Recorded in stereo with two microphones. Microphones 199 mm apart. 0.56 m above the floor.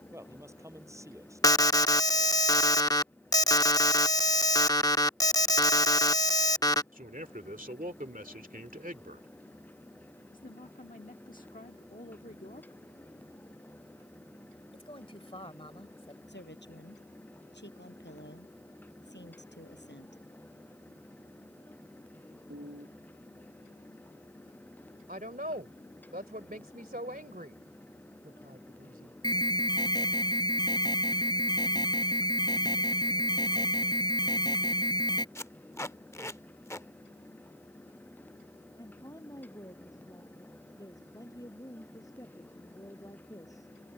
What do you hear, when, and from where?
0.1 s a man speaking: 15° right (ahead or behind)
1.4 s an alarm: 20° left (ahead or behind)
6.9 s a man speaking: 45° right (ahead or behind)
10.3 s a woman speaking: 45° left (ahead or behind)
14.7 s a woman speaking: 25° left (ahead or behind)
16.3 s a woman speaking: 60° left (ahead or behind)
22.5 s a piano: 65° right (ahead or behind)
25.1 s a woman speaking: 45° right (ahead or behind)
29.2 s an alarm: 20° left (ahead or behind)
35.4 s tape being pulled: 15° left (ahead or behind)
38.8 s a woman speaking: 15° left (ahead or behind)